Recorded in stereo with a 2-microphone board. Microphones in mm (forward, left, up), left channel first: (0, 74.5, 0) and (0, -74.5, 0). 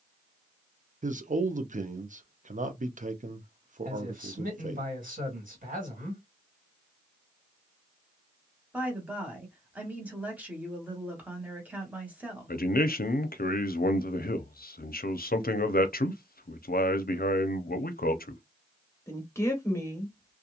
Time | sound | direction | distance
1.0 | a man speaking | 60° right (ahead or behind) | 0.6 m
3.9 | a man speaking | 60° right (ahead or behind) | 1.7 m
8.7 | a woman speaking | 10° right (ahead or behind) | 1.3 m
12.5 | a man speaking | 85° left | 0.5 m
19.1 | a woman speaking | 20° left (ahead or behind) | 1.1 m